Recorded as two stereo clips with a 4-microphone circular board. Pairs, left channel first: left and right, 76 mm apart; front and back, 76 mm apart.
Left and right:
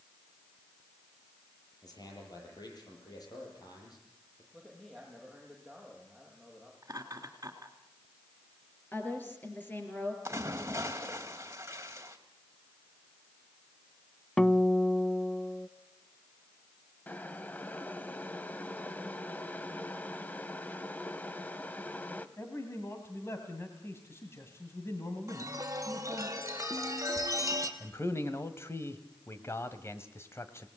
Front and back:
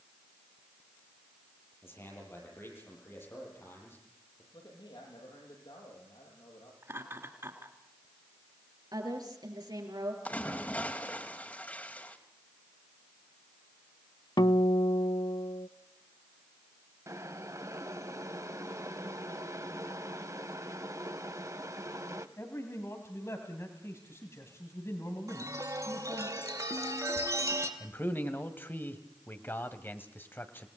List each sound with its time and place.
1.8 s a man speaking: 60° left, 9 m
4.5 s a man speaking: 5° left, 8 m
6.8 s laughter: 140° right, 2.5 m
8.9 s a woman speaking: 155° left, 5.5 m
10.2 s a splash: 55° right, 2 m
14.4 s a guitar: 10° left, 0.7 m
17.1 s boiling: 150° left, 1.1 m
22.4 s a man speaking: 45° left, 2.5 m
25.3 s a chime: 140° right, 2 m
27.8 s a man speaking: 50° left, 1.8 m